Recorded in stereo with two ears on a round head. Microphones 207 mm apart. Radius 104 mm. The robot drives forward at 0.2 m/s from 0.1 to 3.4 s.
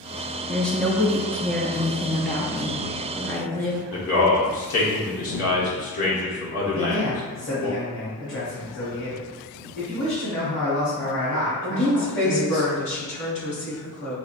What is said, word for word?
There's nobody to care anything about me. I live... The gods, taken in the disguise of strangers from other lands. Yeah, said the young man, addressing Zodiac. If you wish to know how I lost my right eye... Her face burned as she turned to receive her cloak.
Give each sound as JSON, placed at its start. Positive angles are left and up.
{"t": 0.5, "sound": "a woman speaking", "side_deg": 5, "distance_m": 0.6}
{"t": 3.9, "sound": "a man speaking", "side_deg": 65, "distance_m": 1.5}
{"t": 6.7, "sound": "a man speaking", "side_deg": 55, "distance_m": 1.5}
{"t": 11.6, "sound": "a woman speaking", "side_deg": 55, "distance_m": 1.8}